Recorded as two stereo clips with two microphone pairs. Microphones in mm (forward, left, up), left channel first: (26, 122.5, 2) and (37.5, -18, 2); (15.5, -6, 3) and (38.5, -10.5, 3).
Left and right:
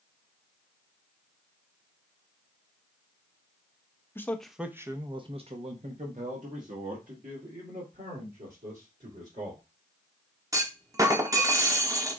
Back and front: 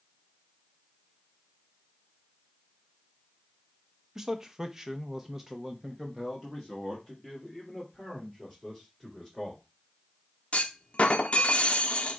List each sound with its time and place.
4.2 s a man speaking: 40° left, 0.6 m; by 9.6 s 95° right, 2.5 m
10.5 s a clunk: 155° right, 0.5 m